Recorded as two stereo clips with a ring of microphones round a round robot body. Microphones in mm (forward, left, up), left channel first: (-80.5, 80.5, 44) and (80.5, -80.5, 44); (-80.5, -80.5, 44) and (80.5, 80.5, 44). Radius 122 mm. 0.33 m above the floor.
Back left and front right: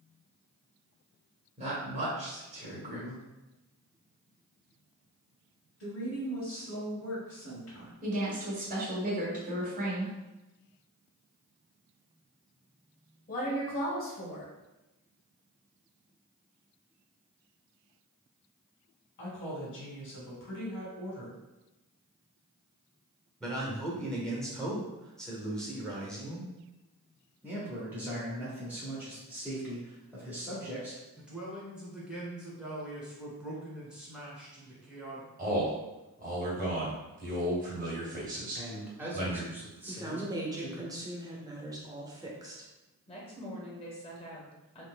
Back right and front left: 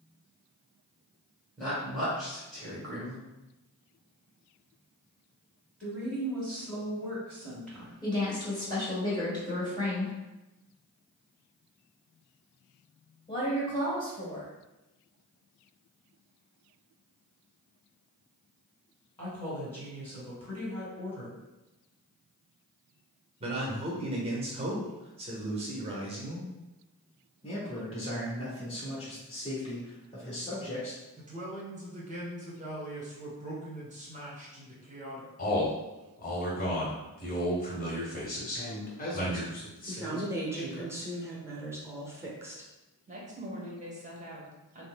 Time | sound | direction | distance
1.6 | a woman speaking | 45° right | 1.5 m
5.8 | a woman speaking | 140° left | 1.5 m
8.0 | a woman speaking | 70° right | 1.8 m
13.3 | a woman speaking | 165° left | 1.4 m
19.2 | a woman speaking | 145° left | 2.0 m
23.4 | a man speaking | 50° left | 0.9 m
27.4 | a man speaking | 120° right | 1.2 m
31.2 | a man speaking | 40° left | 1.3 m
35.4 | a man speaking | 90° right | 1.9 m
38.5 | a man speaking | 120° right | 1.1 m
39.9 | a woman speaking | 10° right | 0.9 m
43.1 | a woman speaking | 85° left | 1.1 m